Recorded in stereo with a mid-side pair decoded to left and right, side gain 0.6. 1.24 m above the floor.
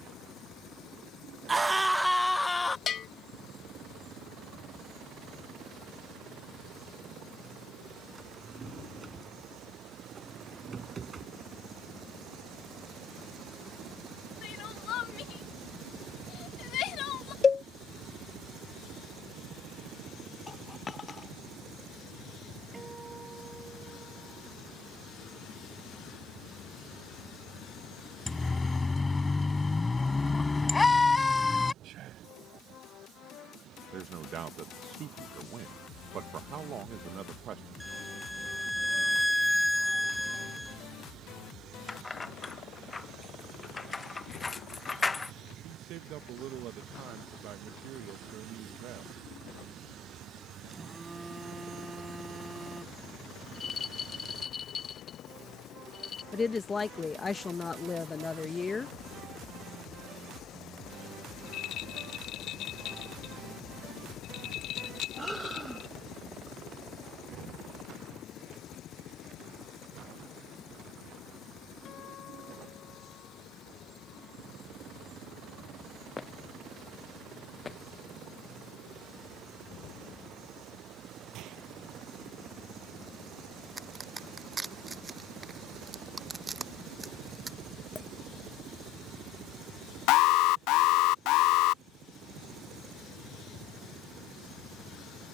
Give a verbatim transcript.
There's no doubt that the Seeker wins, but for how long is another question. He saved up a little at a time to buy materials for a new rail. But it is likely I shall not live another year.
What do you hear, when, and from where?
1.5 s a scream: 20° right; by 2.8 s 20° left
2.9 s a bell: 40° left
8.2 s a drawer: 30° right
14.4 s crying: 60° left
17.4 s a cowbell: 30° left
20.5 s a dropped coin: 25° left
22.7 s a guitar: 20° right
28.3 s a siren: 15° left
31.8 s whispering: 55° right
33.9 s a man speaking: 50° right
37.8 s a violin: straight ahead
41.9 s keys jangling: 20° left
45.6 s a man speaking: 65° right
50.7 s a phone buzzing: 15° right
53.4 s a rattle: 35° left
56.3 s a woman speaking: 25° left
61.3 s a rattle: 60° left
65.2 s breathing: 10° right
71.8 s a guitar: 50° left
76.2 s footsteps: 25° left
81.3 s a gunshot: 65° right
83.8 s a crack: 20° right
88.0 s a clink: 15° left
90.1 s an alarm: 70° left